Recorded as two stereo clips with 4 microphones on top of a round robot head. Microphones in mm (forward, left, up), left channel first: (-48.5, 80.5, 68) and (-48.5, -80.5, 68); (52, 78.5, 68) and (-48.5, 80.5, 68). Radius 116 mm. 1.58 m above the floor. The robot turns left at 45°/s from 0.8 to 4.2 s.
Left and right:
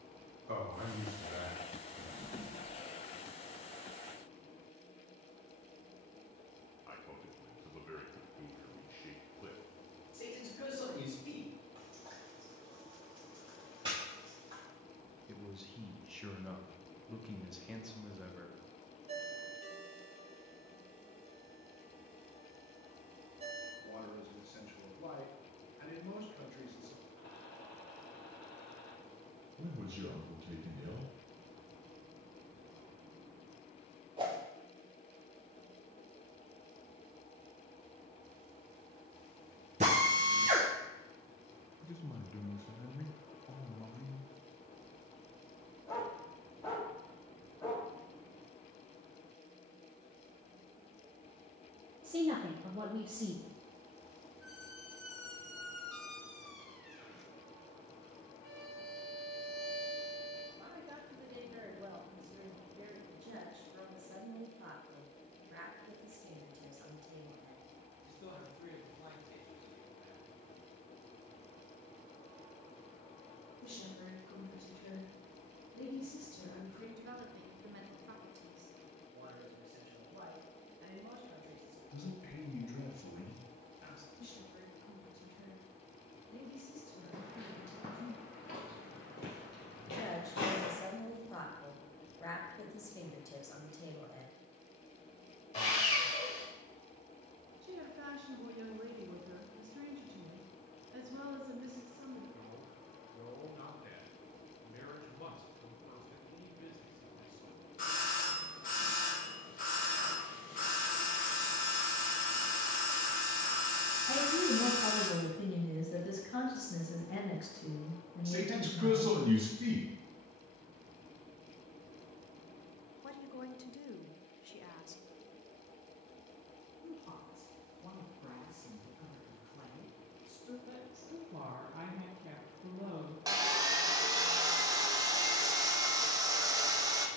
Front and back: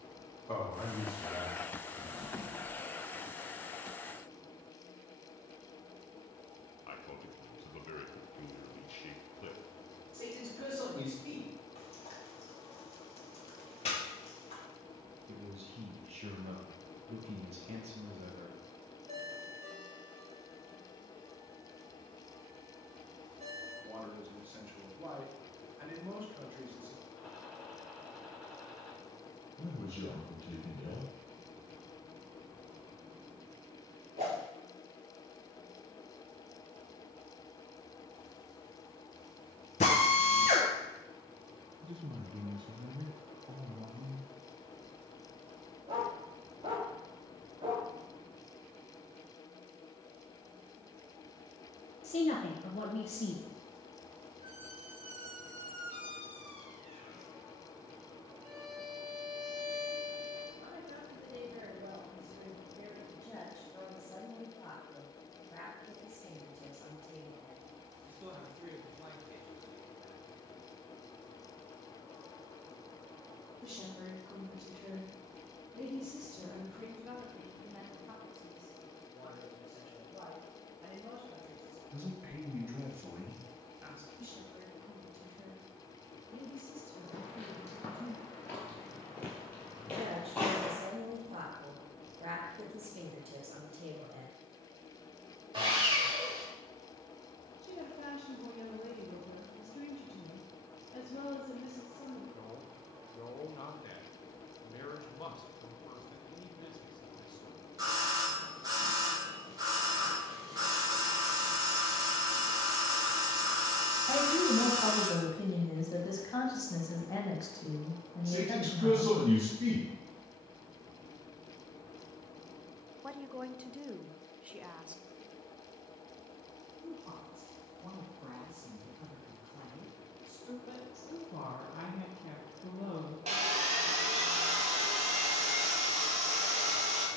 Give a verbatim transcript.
Oh, I'm used to that. I thought it was a very peculiarly shaped clip. See, it's because of his feet. It was he, sure enough, looking as handsome as ever. Water is an essential of life, and in most countries the supply. When was your uncle taken down? What is my business, mommy? Oh, mommy. Say nothing of what we've seen. Father got through the day very well, considering he feared that the judge, throwing suddenly thoughtful, rapped with his fingertips on the table head. I still have three of the fly cages to get back. The shepherd, comforted her. Lady's sister, I'm afraid. Relative to the mental faculties. Water is an essential of life, and in most countries the supply. Does it pain you dreadfully? Asked the shepherd, comforted her. Lady's sister, I'm afraid. The judge, growing suddenly thoughtful, rapped with his fingertips on the table head. She had a fashionable young lady with her, a stranger to me, as well as a Missus Summit. No, no, not that. A marriage must come first in any business of this sort. I agree. A more probable opinion is that this consciousness is annexed to and the attention curse on you speak. What are you going to do? She asked. Two pots, one of brass and the other of clay. So, but so far I have kept below.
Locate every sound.
0.5 s a man speaking: 70° right, 1.4 m; by 2.6 s 150° right, 1.4 m
1.9 s a drawer: 165° right, 2.5 m; by 2.8 s 155° left, 2.5 m
6.9 s a man speaking: 10° left, 0.7 m
10.1 s a man speaking: 125° left, 3.5 m
11.8 s frying: 25° right, 1.1 m
15.3 s a man speaking: 175° right, 1.0 m
19.1 s a ringtone: 135° right, 0.8 m
23.8 s a man speaking: 110° left, 2 m
27.2 s a gunshot: 90° left, 3 m
29.6 s a man speaking: 65° right, 1.4 m
34.2 s a whoosh: 145° right, 1.0 m
39.8 s a drill: 30° right, 0.9 m
41.8 s a man speaking: 160° left, 0.6 m
45.9 s a dog barking: 155° left, 1.4 m
52.0 s a woman speaking: 25° right, 0.9 m
54.4 s a squeak: straight behind, 0.7 m
58.4 s a violin: 115° right, 1.3 m
60.6 s a woman speaking: 155° right, 1.3 m
63.1 s a woman speaking: 80° right, 0.9 m
68.1 s a man speaking: 105° left, 3 m
73.6 s a woman speaking: 90° left, 2.5 m
77.0 s a woman speaking: 95° right, 0.9 m
79.1 s a man speaking: 110° right, 1.0 m
81.9 s a man speaking: 110° left, 2 m
84.2 s a woman speaking: 110° left, 3.5 m
87.1 s footsteps: 15° right, 1.6 m; by 90.8 s 75° left, 3.5 m
89.8 s a woman speaking: 160° left, 1.8 m
95.5 s sawing: 140° left, 2.5 m
97.6 s a woman speaking: 60° right, 0.6 m
102.3 s a man speaking: 45° left, 1.1 m
107.8 s a doorbell: 125° left, 1.8 m
114.1 s a woman speaking: 55° left, 2.0 m
118.2 s a man speaking: 140° right, 1.8 m
123.0 s a woman speaking: 100° left, 0.6 m
126.8 s a woman speaking: 105° left, 3.5 m
130.7 s a woman speaking: 35° right, 0.9 m
133.3 s sawing: 155° right, 0.6 m